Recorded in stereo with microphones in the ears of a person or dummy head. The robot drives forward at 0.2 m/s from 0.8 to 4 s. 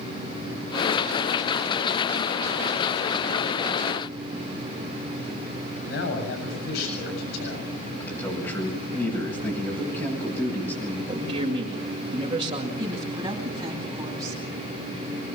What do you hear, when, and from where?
5.9 s a man speaking: 80° left, 7.5 m
8.0 s a man speaking: 15° left (ahead or behind), 9.5 m
11.1 s a man speaking: 30° right (ahead or behind), 7 m
12.8 s a woman speaking: 20° right (ahead or behind), 9.5 m